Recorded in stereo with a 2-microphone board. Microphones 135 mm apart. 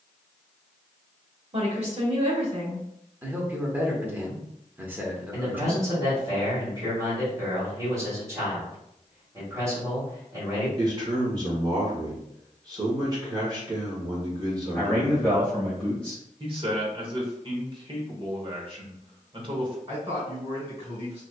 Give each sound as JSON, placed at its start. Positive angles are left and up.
{"t": 1.5, "sound": "a woman speaking", "side_deg": -50, "distance_m": 1.4}
{"t": 3.2, "sound": "a man speaking", "side_deg": -15, "distance_m": 0.8}
{"t": 5.3, "sound": "a man speaking", "side_deg": -25, "distance_m": 1.8}
{"t": 10.8, "sound": "a man speaking", "side_deg": -30, "distance_m": 1.6}
{"t": 14.8, "sound": "a man speaking", "side_deg": 10, "distance_m": 1.6}
{"t": 16.4, "sound": "a man speaking", "side_deg": -35, "distance_m": 1.1}
{"t": 19.9, "sound": "a man speaking", "side_deg": -45, "distance_m": 2.0}